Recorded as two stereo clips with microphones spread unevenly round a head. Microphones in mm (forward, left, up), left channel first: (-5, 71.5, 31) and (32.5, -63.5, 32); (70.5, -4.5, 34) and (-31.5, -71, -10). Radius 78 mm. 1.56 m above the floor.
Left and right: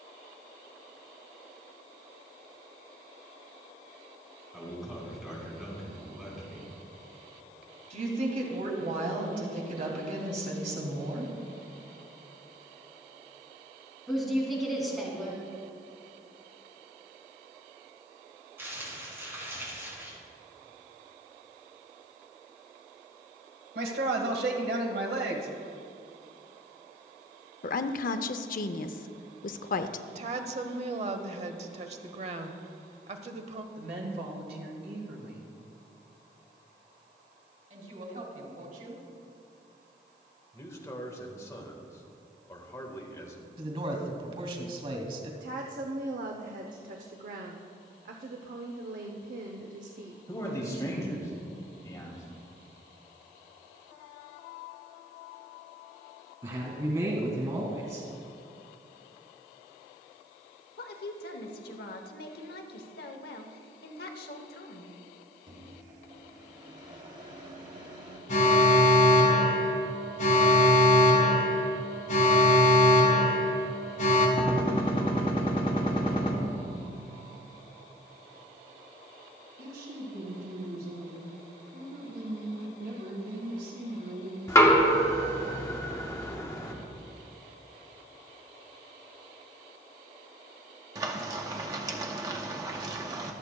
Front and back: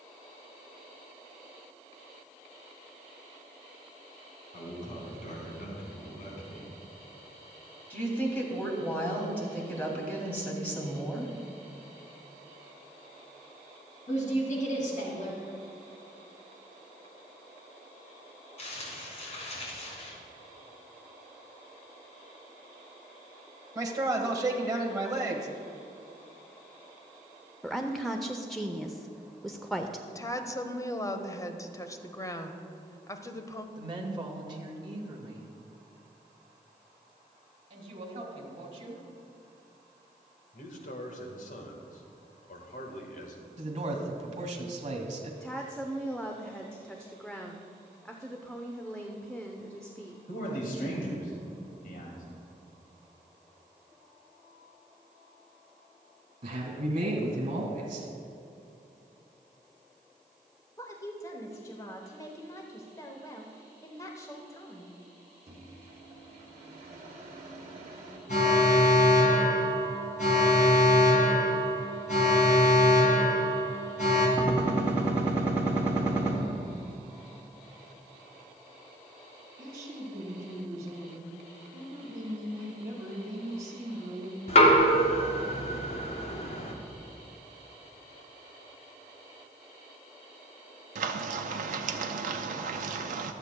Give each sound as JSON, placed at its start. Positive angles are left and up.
{"t": 4.5, "sound": "a man speaking", "azimuth_deg": 15, "distance_m": 4.0}
{"t": 7.9, "sound": "a woman speaking", "azimuth_deg": -45, "distance_m": 2.5}
{"t": 14.1, "sound": "a woman speaking", "azimuth_deg": 15, "distance_m": 3.0}
{"t": 18.6, "sound": "crumpling", "azimuth_deg": 0, "distance_m": 3.5}
{"t": 23.8, "sound": "a man speaking", "azimuth_deg": -85, "distance_m": 1.6}
{"t": 27.6, "sound": "a woman speaking", "azimuth_deg": 130, "distance_m": 0.6}
{"t": 30.1, "sound": "a woman speaking", "azimuth_deg": -35, "distance_m": 1.0}
{"t": 33.8, "sound": "a woman speaking", "azimuth_deg": -90, "distance_m": 2.0}
{"t": 37.7, "sound": "a woman speaking", "azimuth_deg": -110, "distance_m": 3.0}
{"t": 40.5, "sound": "a man speaking", "azimuth_deg": 35, "distance_m": 1.5}
{"t": 43.6, "sound": "a man speaking", "azimuth_deg": -125, "distance_m": 2.5}
{"t": 45.4, "sound": "a woman speaking", "azimuth_deg": -50, "distance_m": 0.8}
{"t": 50.3, "sound": "a man speaking", "azimuth_deg": 40, "distance_m": 2.5}
{"t": 56.4, "sound": "a man speaking", "azimuth_deg": -135, "distance_m": 1.9}
{"t": 60.8, "sound": "a woman speaking", "azimuth_deg": 105, "distance_m": 1.0}
{"t": 65.5, "sound": "a microwave", "azimuth_deg": -115, "distance_m": 2.5}
{"t": 68.3, "sound": "an alarm", "azimuth_deg": 80, "distance_m": 1.9}
{"t": 74.4, "sound": "a gunshot", "azimuth_deg": 110, "distance_m": 1.3}
{"t": 79.6, "sound": "a woman speaking", "azimuth_deg": -80, "distance_m": 4.0}
{"t": 84.5, "sound": "knocking", "azimuth_deg": 40, "distance_m": 1.1}
{"t": 91.0, "sound": "frying", "azimuth_deg": -135, "distance_m": 0.7}